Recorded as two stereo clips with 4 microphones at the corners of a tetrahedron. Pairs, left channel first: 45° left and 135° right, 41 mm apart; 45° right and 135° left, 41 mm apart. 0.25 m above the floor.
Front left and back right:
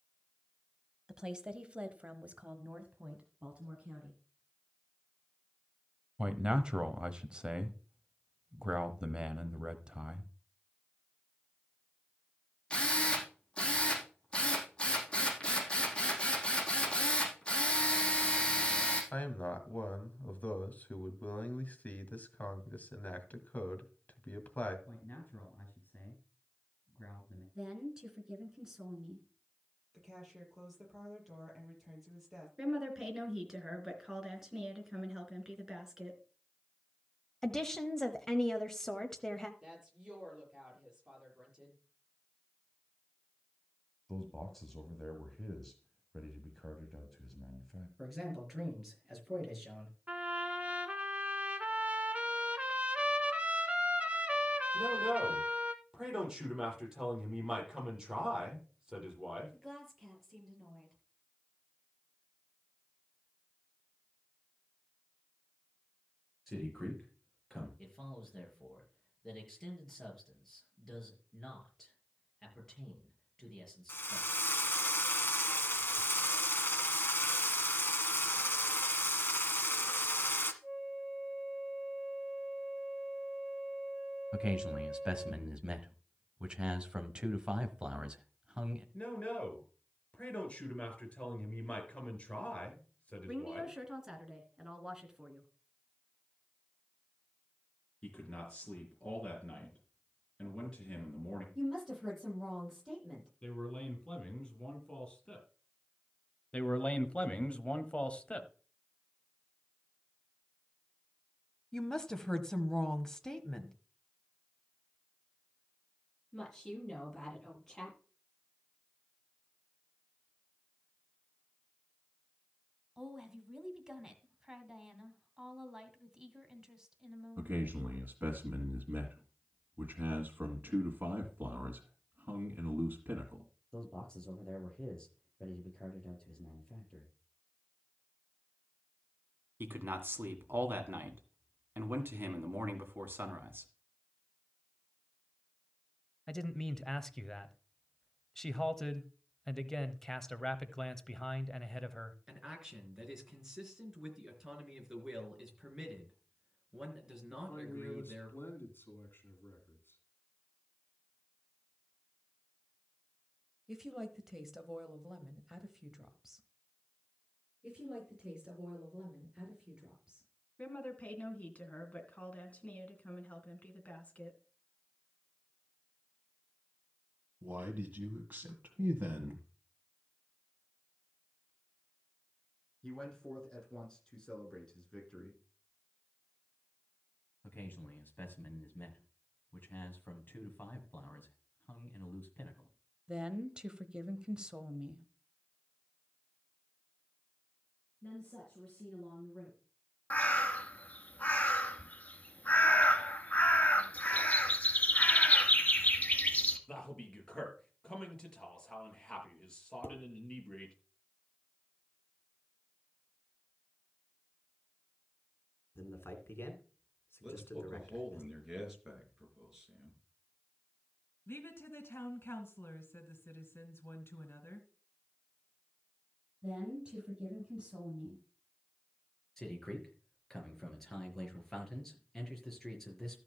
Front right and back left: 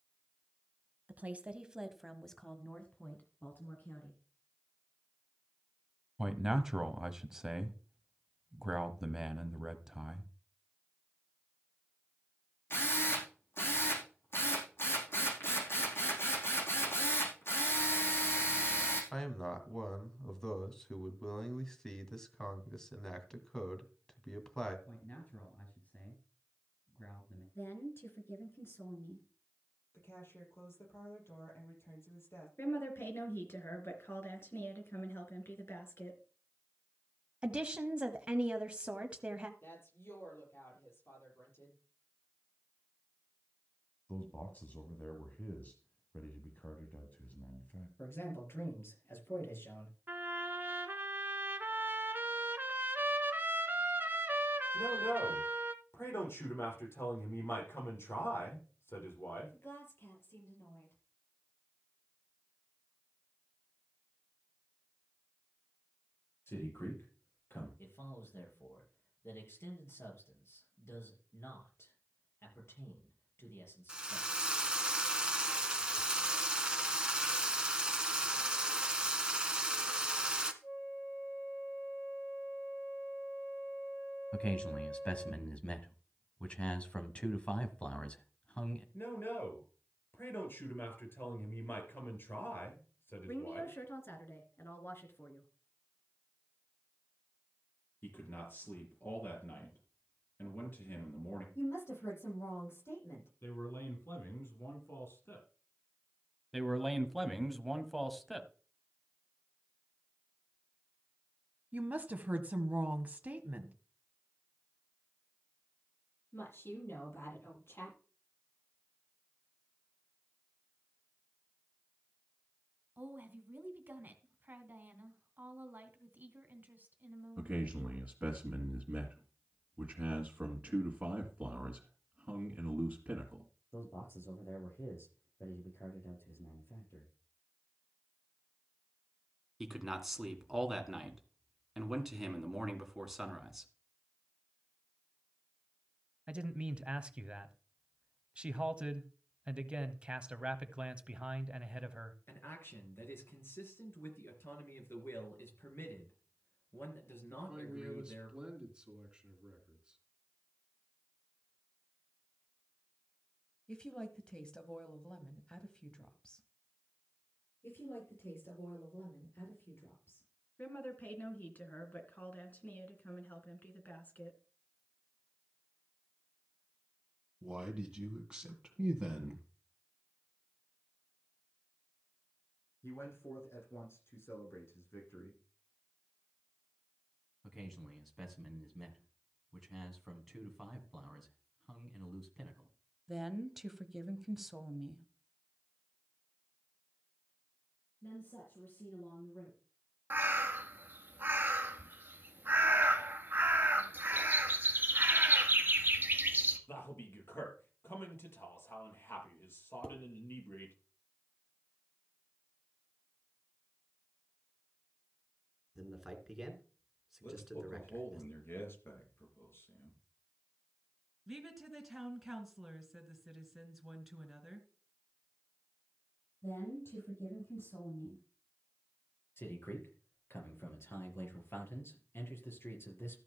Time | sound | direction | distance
1.1 | a woman speaking | 155° left | 1.4 m
6.2 | a man speaking | 165° right | 1.1 m
12.7 | a drill | 25° right | 4.5 m
19.1 | a man speaking | 25° left | 2.0 m
24.9 | a man speaking | straight ahead | 3.5 m
27.6 | a woman speaking | 55° right | 3.5 m
29.9 | a woman speaking | 50° right | 6 m
32.6 | a woman speaking | 55° right | 4 m
37.4 | a woman speaking | 110° left | 1.0 m
39.6 | a woman speaking | 60° right | 6 m
44.1 | a man speaking | 35° right | 1.6 m
48.0 | a man speaking | 50° right | 5.5 m
50.1 | a trumpet | 170° left | 1.3 m
54.7 | a man speaking | 60° right | 7 m
59.5 | a woman speaking | 45° right | 5.5 m
66.5 | a man speaking | 45° right | 5 m
67.8 | a man speaking | 40° right | 6 m
73.9 | a drill | 70° left | 1.5 m
80.6 | a flute | 30° right | 7 m
84.3 | a man speaking | 85° right | 1.2 m
88.9 | a man speaking | 15° right | 4.5 m
93.3 | a woman speaking | 60° right | 2.5 m
98.0 | a man speaking | 25° right | 4 m
101.5 | a woman speaking | 45° right | 8 m
103.4 | a man speaking | 25° right | 7 m
106.5 | a man speaking | 40° left | 1.1 m
111.7 | a woman speaking | 110° left | 1.1 m
116.3 | a woman speaking | 40° right | 7 m
123.0 | a woman speaking | 150° left | 2 m
127.4 | a man speaking | 170° right | 2 m
133.7 | a man speaking | 30° right | 8 m
139.6 | a man speaking | 145° right | 2 m
146.3 | a man speaking | 110° left | 1.0 m
152.3 | a man speaking | 55° right | 4 m
157.3 | a man speaking | 70° left | 2.5 m
163.7 | a woman speaking | 65° right | 1.4 m
167.6 | a woman speaking | 65° right | 5 m
170.6 | a woman speaking | 5° right | 3 m
177.4 | a man speaking | 160° right | 1.8 m
182.8 | a man speaking | 30° right | 8.5 m
187.4 | a man speaking | 45° left | 2 m
193.1 | a woman speaking | 155° right | 1.0 m
198.0 | a woman speaking | 30° right | 4.5 m
200.1 | a bird | 95° left | 1.5 m
206.7 | a man speaking | 30° right | 4.5 m
209.8 | dishes clattering | 15° left | 1.7 m
215.8 | a man speaking | 50° left | 2.5 m
217.2 | a man speaking | 55° right | 4.5 m
221.3 | a woman speaking | 50° left | 3 m
226.4 | a woman speaking | 65° right | 6.5 m
229.4 | a man speaking | 35° right | 5 m